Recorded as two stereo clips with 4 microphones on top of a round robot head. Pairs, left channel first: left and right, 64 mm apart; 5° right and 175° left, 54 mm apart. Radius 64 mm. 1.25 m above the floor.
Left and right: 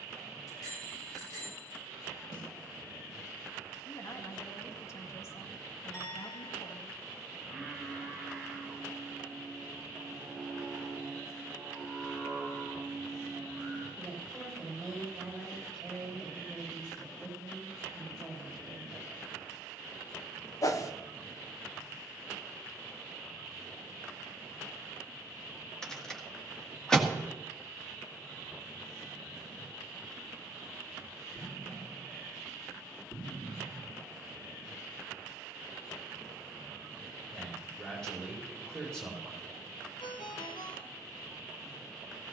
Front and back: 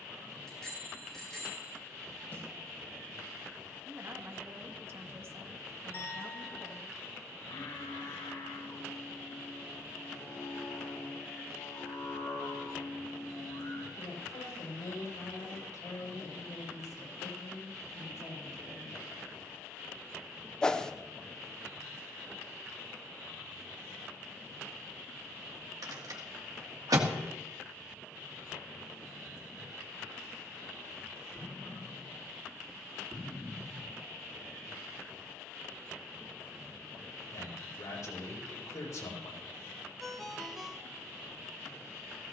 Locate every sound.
0.5 s a bicycle bell: 75° left, 9.5 m
2.3 s a snare drum: 50° left, 4.5 m
3.9 s a woman speaking: 135° left, 1.9 m
5.9 s a clink: 45° left, 7 m
7.3 s singing: 10° left, 3 m
14.0 s a woman speaking: 10° left, 7 m
20.6 s a whoosh: 70° left, 0.9 m
25.8 s a rattle: 170° left, 1.9 m
31.3 s an explosion: 125° left, 4.5 m
37.3 s a man speaking: 10° left, 5 m
40.0 s a ringtone: 85° left, 2 m